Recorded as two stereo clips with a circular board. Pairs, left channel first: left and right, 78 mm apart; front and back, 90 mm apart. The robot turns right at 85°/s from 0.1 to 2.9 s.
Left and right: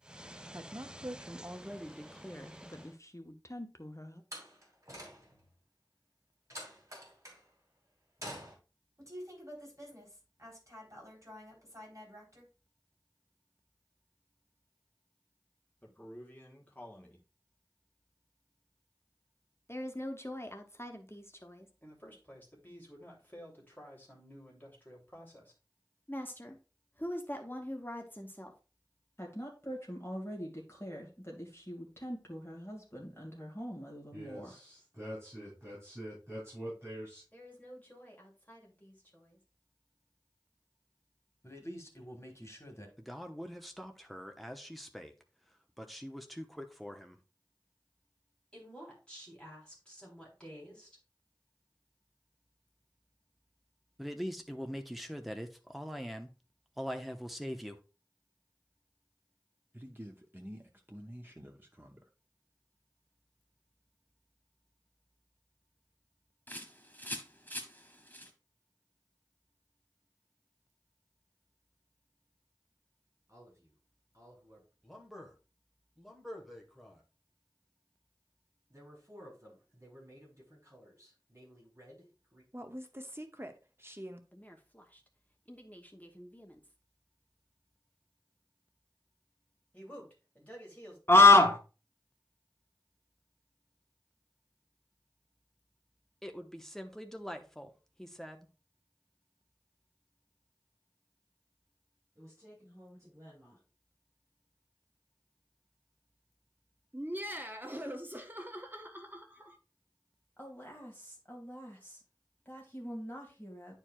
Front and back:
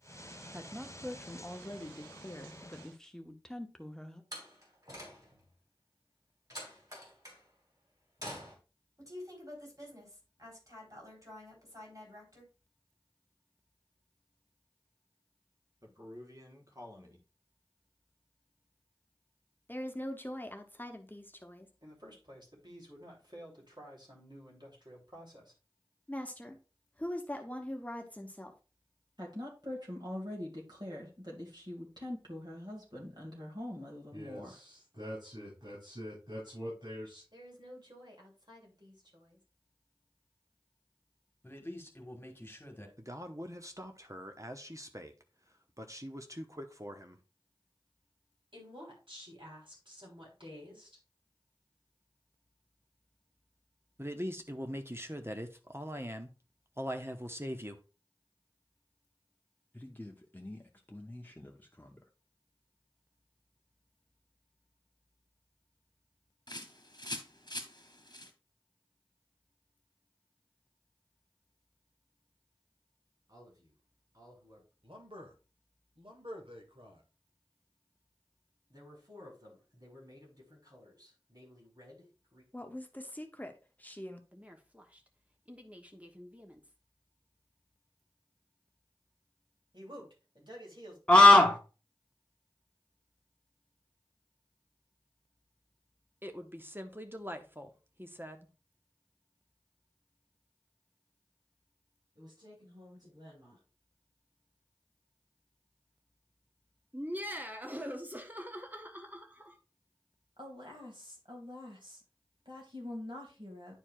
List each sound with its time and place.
0.5 s a woman speaking: 120° right, 0.9 m; by 4.2 s 80° left, 0.9 m
4.3 s a door slam: 135° right, 3 m
9.0 s a woman speaking: 135° right, 3.5 m
15.8 s a man speaking: 150° left, 1.5 m
19.7 s a woman speaking: 55° left, 1.0 m
21.8 s a man speaking: 155° left, 3 m
26.1 s a woman speaking: 60° left, 1.0 m
29.2 s a woman speaking: 145° left, 2.5 m
34.1 s a man speaking: 145° right, 6 m
37.3 s a woman speaking: 155° left, 2.5 m
41.4 s a man speaking: 55° left, 1.5 m
43.0 s a man speaking: straight behind, 0.8 m
48.5 s a woman speaking: 165° left, 4 m
54.0 s a man speaking: straight behind, 0.7 m
59.7 s a man speaking: 50° right, 0.7 m
66.5 s a bird: 25° left, 1.2 m
73.3 s a man speaking: 140° right, 4.5 m
74.8 s a man speaking: straight behind, 1.8 m
78.7 s a man speaking: 140° right, 4.5 m
82.5 s a woman speaking: 60° right, 0.9 m
84.3 s a woman speaking: 125° left, 1.0 m
89.7 s a man speaking: 160° left, 3 m
91.1 s a scream: 70° left, 0.7 m
96.2 s a woman speaking: 165° left, 0.7 m
102.2 s a woman speaking: 140° right, 5.5 m
106.9 s laughter: 130° right, 0.9 m
110.4 s a woman speaking: 155° left, 2.5 m